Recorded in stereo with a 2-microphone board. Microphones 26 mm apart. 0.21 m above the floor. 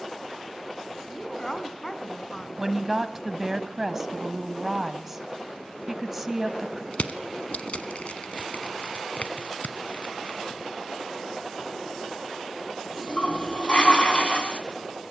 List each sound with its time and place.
1.1 s a woman speaking: 20° left (ahead or behind), 2.5 m
2.6 s a woman speaking: 15° right (ahead or behind), 1.1 m
6.9 s crushing: 55° left (ahead or behind), 1.1 m
13.0 s a toilet flushing: 45° left (ahead or behind), 2.0 m